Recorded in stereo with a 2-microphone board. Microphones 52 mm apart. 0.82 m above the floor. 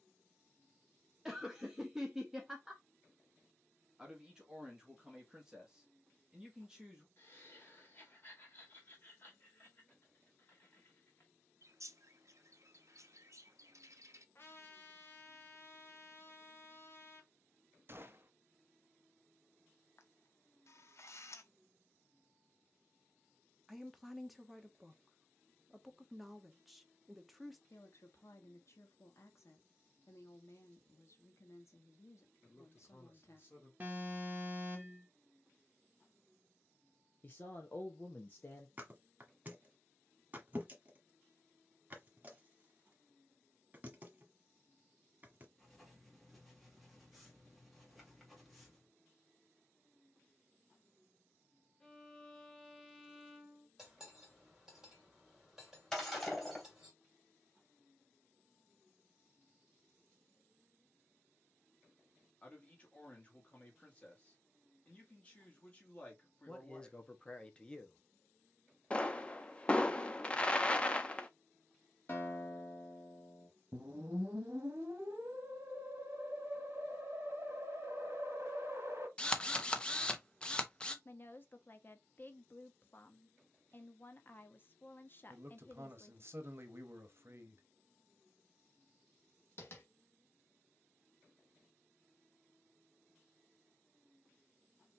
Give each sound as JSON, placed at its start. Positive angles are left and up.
{"t": 1.2, "sound": "laughter", "side_deg": -10, "distance_m": 0.7}
{"t": 4.0, "sound": "a man speaking", "side_deg": -10, "distance_m": 1.3}
{"t": 7.2, "sound": "laughter", "side_deg": 40, "distance_m": 2.5}
{"t": 11.6, "sound": "a bird", "side_deg": -65, "distance_m": 0.6}
{"t": 14.3, "sound": "a trumpet", "side_deg": 45, "distance_m": 1.1}
{"t": 17.9, "sound": "a gunshot", "side_deg": -45, "distance_m": 0.6}
{"t": 20.0, "sound": "a camera shutter", "side_deg": 60, "distance_m": 0.8}
{"t": 23.7, "sound": "a woman speaking", "side_deg": 0, "distance_m": 1.0}
{"t": 27.7, "sound": "a woman speaking", "side_deg": 60, "distance_m": 1.4}
{"t": 32.4, "sound": "a man speaking", "side_deg": 40, "distance_m": 2.0}
{"t": 33.8, "sound": "an alarm", "side_deg": -30, "distance_m": 1.5}
{"t": 37.2, "sound": "a man speaking", "side_deg": 30, "distance_m": 0.9}
{"t": 38.8, "sound": "a thud", "side_deg": -30, "distance_m": 1.5}
{"t": 45.5, "sound": "writing", "side_deg": 0, "distance_m": 1.8}
{"t": 51.8, "sound": "a violin", "side_deg": 15, "distance_m": 1.7}
{"t": 53.8, "sound": "cutlery clinking", "side_deg": -10, "distance_m": 2.0}
{"t": 55.9, "sound": "breaking glass", "side_deg": 10, "distance_m": 3.0}
{"t": 62.4, "sound": "a man speaking", "side_deg": 25, "distance_m": 2.0}
{"t": 66.5, "sound": "a man speaking", "side_deg": 15, "distance_m": 1.0}
{"t": 68.9, "sound": "a pop", "side_deg": 20, "distance_m": 0.6}
{"t": 72.1, "sound": "a guitar", "side_deg": 40, "distance_m": 2.0}
{"t": 73.7, "sound": "a whoosh", "side_deg": -50, "distance_m": 1.3}
{"t": 79.2, "sound": "a drill", "side_deg": 15, "distance_m": 0.7}
{"t": 81.0, "sound": "a woman speaking", "side_deg": 35, "distance_m": 0.7}
{"t": 85.3, "sound": "a man speaking", "side_deg": -50, "distance_m": 1.1}
{"t": 89.6, "sound": "tapping", "side_deg": 45, "distance_m": 1.9}